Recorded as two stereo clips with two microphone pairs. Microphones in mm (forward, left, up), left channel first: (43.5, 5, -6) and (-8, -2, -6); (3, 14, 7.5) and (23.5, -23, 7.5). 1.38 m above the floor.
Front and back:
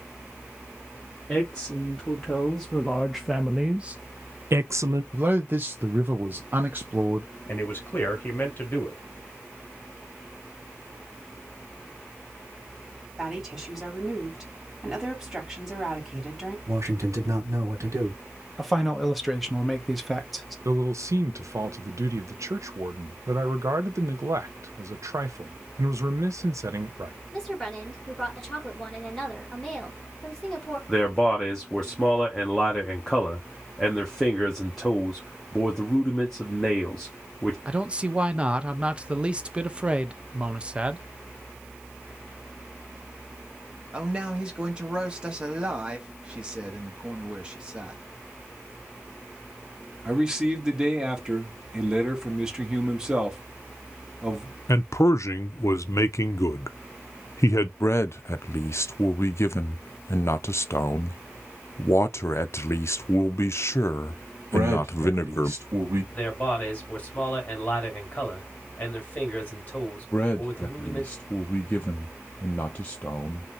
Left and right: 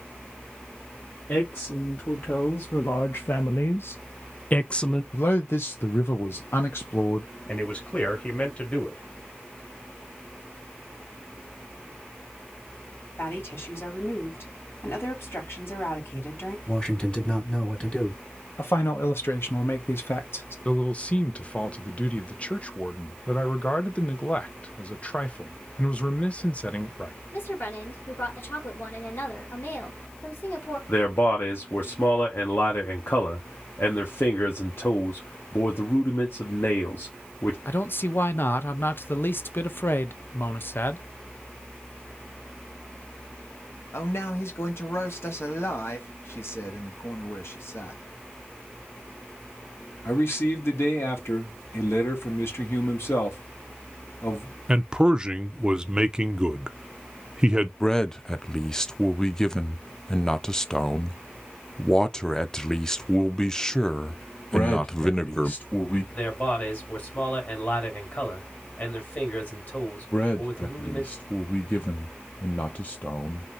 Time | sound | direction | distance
1.3 | a woman speaking | 80° left | 1.8 m
5.1 | a man speaking | 135° left | 0.6 m
7.5 | a man speaking | 60° left | 1.5 m
13.2 | a woman speaking | 105° left | 3 m
16.7 | a man speaking | straight behind | 1.8 m
18.6 | a man speaking | 95° left | 1.2 m
20.6 | a man speaking | 175° left | 0.9 m
27.3 | a woman speaking | 85° left | 2.5 m
30.9 | a man speaking | 90° left | 1.4 m
37.6 | a man speaking | 120° left | 0.7 m
43.9 | a man speaking | 115° left | 1.8 m
50.0 | a man speaking | 110° left | 2 m
54.7 | a man speaking | 5° left | 0.5 m
57.8 | a man speaking | 40° left | 0.6 m
64.5 | a man speaking | 165° left | 1.6 m
66.1 | a man speaking | 70° left | 2.5 m
70.1 | a man speaking | 65° left | 0.7 m